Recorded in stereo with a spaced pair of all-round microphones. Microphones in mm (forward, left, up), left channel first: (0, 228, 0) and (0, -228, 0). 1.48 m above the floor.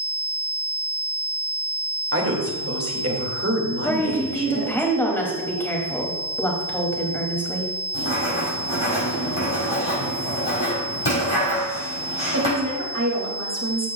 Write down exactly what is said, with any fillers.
I don't suppose he ever heard my Freddy, name. You can depend on us to be careful, Bluff told him earnestly. It is never idle unless one's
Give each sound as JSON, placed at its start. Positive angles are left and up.
{"t": 2.1, "sound": "a woman speaking", "side_deg": -30, "distance_m": 2.5}
{"t": 3.8, "sound": "a woman speaking", "side_deg": 5, "distance_m": 2.5}
{"t": 7.9, "sound": "writing", "side_deg": 60, "distance_m": 5.5}
{"t": 12.3, "sound": "a woman speaking", "side_deg": -40, "distance_m": 2.5}